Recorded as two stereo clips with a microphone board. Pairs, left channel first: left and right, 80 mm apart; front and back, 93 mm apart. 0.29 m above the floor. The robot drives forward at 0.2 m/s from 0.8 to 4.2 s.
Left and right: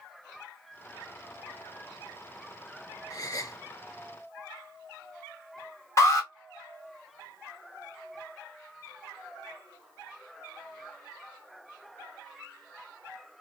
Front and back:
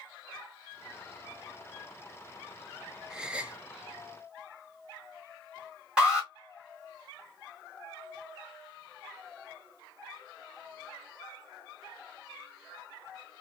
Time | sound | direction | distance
3.1 | a gasp | 100° left | 0.7 m
6.0 | an alarm | 110° left | 1.8 m